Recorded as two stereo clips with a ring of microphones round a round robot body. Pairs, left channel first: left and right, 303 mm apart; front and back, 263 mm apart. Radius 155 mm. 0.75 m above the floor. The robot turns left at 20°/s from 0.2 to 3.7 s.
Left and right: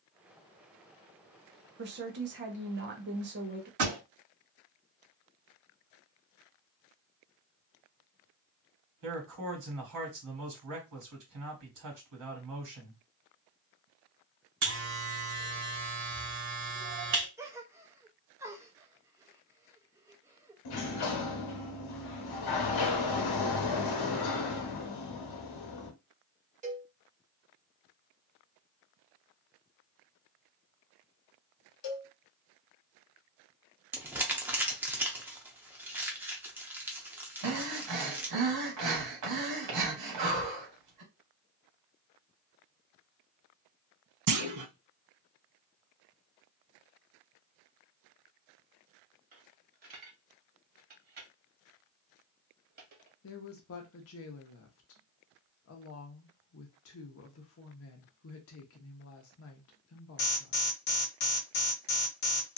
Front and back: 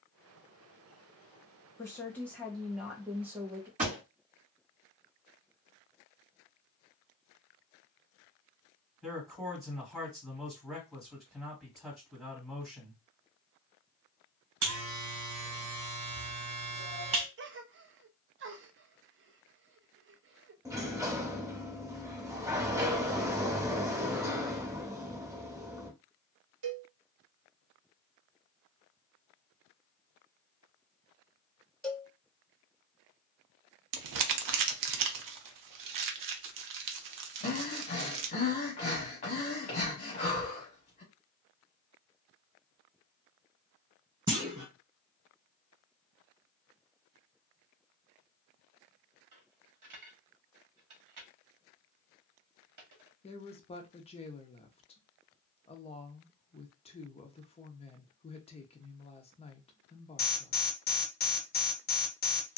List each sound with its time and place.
1.8 s a woman speaking: 70° right, 0.7 m; by 3.7 s 110° right, 0.7 m
3.8 s a pop: 115° right, 1.6 m
9.0 s a man speaking: 90° right, 2.0 m
14.6 s a buzzer: 145° right, 1.6 m
17.4 s a gasp: 170° right, 0.5 m
20.6 s a sliding door: 100° left, 1.1 m
26.6 s a cowbell: 150° right, 0.8 m
31.8 s a cowbell: 90° left, 1.1 m
33.9 s crumpling: 175° right, 0.6 m
37.4 s breathing: 65° right, 1.4 m
44.3 s a clunk: 105° right, 1.0 m
49.3 s a dropped coin: 150° right, 1.0 m
53.2 s a woman speaking: 65° left, 0.7 m
60.2 s an alarm: 45° left, 0.9 m